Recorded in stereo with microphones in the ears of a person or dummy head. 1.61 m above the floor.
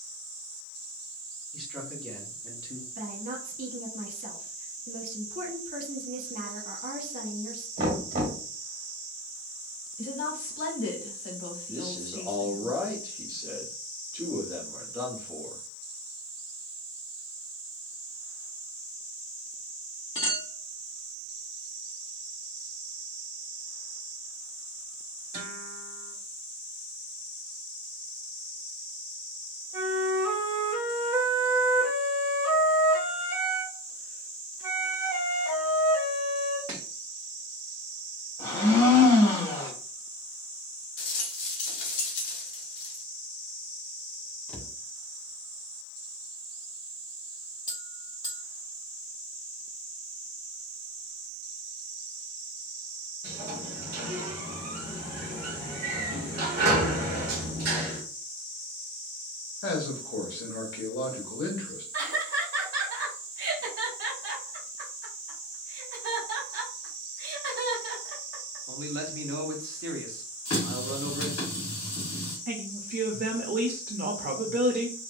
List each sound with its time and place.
1.5 s a man speaking: 5° right (ahead or behind), 1.4 m; by 2.9 s 35° left (ahead or behind), 0.7 m
3.0 s a woman speaking: 55° right (ahead or behind), 1.2 m
7.8 s knocking: 70° right (ahead or behind), 1.6 m
10.0 s a woman speaking: 85° left, 1.4 m
11.7 s a man speaking: 15° right (ahead or behind), 1.1 m
20.1 s a clink: 30° left (ahead or behind), 1.4 m
25.3 s a guitar: 45° right (ahead or behind), 2 m
29.7 s a flute: 20° right (ahead or behind), 1.1 m
36.7 s chopping: 40° right (ahead or behind), 1.3 m
38.4 s a blender: 20° left (ahead or behind), 1.7 m
41.0 s a rattle: 70° left (ahead or behind), 0.9 m
44.5 s a cupboard door: 5° left (ahead or behind), 0.6 m
47.7 s a bell: 25° left (ahead or behind), 0.9 m
53.2 s a sliding door: 55° right (ahead or behind), 1.3 m
59.6 s a man speaking: 65° left (ahead or behind), 1.0 m
61.9 s laughter: 60° right (ahead or behind), 1.4 m
68.7 s a man speaking: 65° right (ahead or behind), 0.8 m
70.5 s a running tap: 50° left (ahead or behind), 1.7 m
72.5 s a woman speaking: 50° right (ahead or behind), 0.5 m